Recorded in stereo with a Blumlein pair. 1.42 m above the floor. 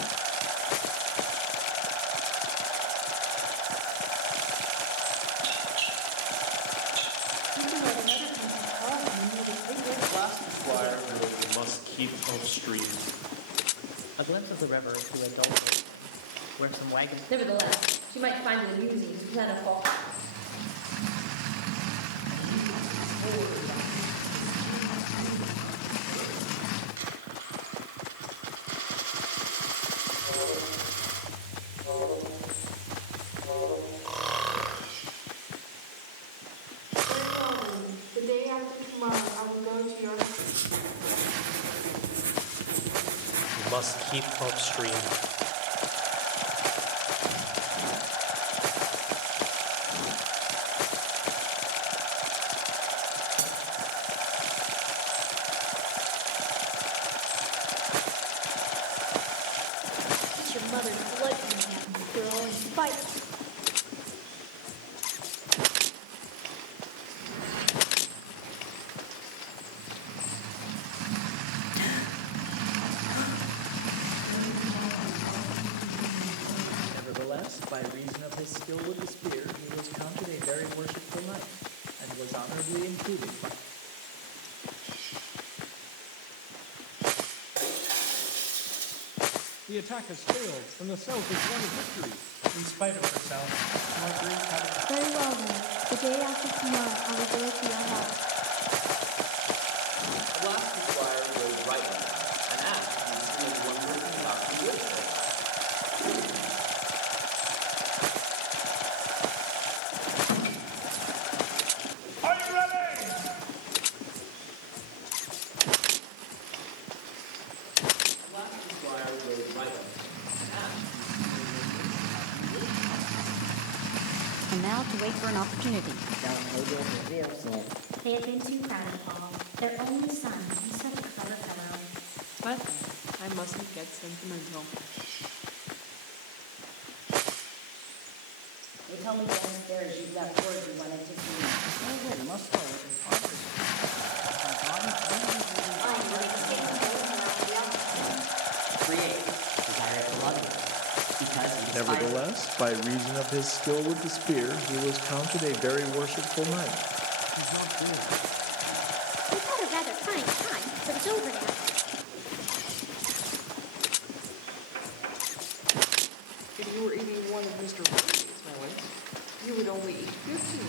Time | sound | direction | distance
5.4 | a squeak | 55° right | 1.9 m
7.6 | a woman speaking | 45° right | 1.9 m
10.0 | a man speaking | 50° right | 3 m
11.4 | a man speaking | 60° left | 1.0 m
14.2 | a man speaking | 70° left | 0.6 m
17.3 | a woman speaking | 50° right | 3.5 m
19.9 | a clap | 50° right | 1.5 m
22.3 | a man speaking | 50° right | 3 m
27.0 | a dropped coin | 70° right | 4 m
30.2 | an alarm | 60° left | 1.6 m
34.0 | snoring | 10° right | 1.4 m
37.1 | a woman speaking | 60° right | 3.5 m
40.4 | writing | 70° right | 1.2 m
43.6 | a man speaking | 10° left | 1.2 m
47.2 | tearing paper | 65° right | 2.5 m
53.4 | breaking glass | 65° right | 1.7 m
60.4 | a woman speaking | 35° right | 1.8 m
61.9 | a drawer | 65° right | 1.9 m
67.1 | a whoosh | 55° right | 1.4 m
71.7 | a gasp | 60° left | 1.3 m
74.3 | a woman speaking | 70° left | 2 m
76.9 | a man speaking | 50° right | 1.1 m
87.5 | breaking glass | 70° right | 4 m
89.7 | a man speaking | 30° left | 0.6 m
92.5 | a man speaking | 30° right | 1.9 m
94.9 | a woman speaking | 20° right | 1.2 m
100.3 | a man speaking | 50° right | 2.5 m
105.9 | a drawer | 50° right | 2 m
110.2 | a door slam | 60° left | 0.9 m
112.2 | a shout | 45° right | 2.5 m
118.2 | a man speaking | 65° right | 2.5 m
124.5 | a woman speaking | 35° right | 0.7 m
126.2 | a man speaking | 50° left | 0.9 m
128.0 | a woman speaking | 70° right | 2.5 m
132.4 | a woman speaking | 30° left | 0.9 m
138.9 | a woman speaking | 50° right | 1.9 m
141.8 | a man speaking | 10° right | 1.5 m
145.8 | a woman speaking | 60° right | 3 m
148.7 | a man speaking | 50° right | 3 m
151.7 | a man speaking | 5° left | 0.7 m
157.3 | a man speaking | 70° left | 0.5 m
159.3 | a woman speaking | 15° left | 1.1 m
164.5 | knocking | 65° right | 1.6 m
166.6 | a woman speaking | 40° left | 1.2 m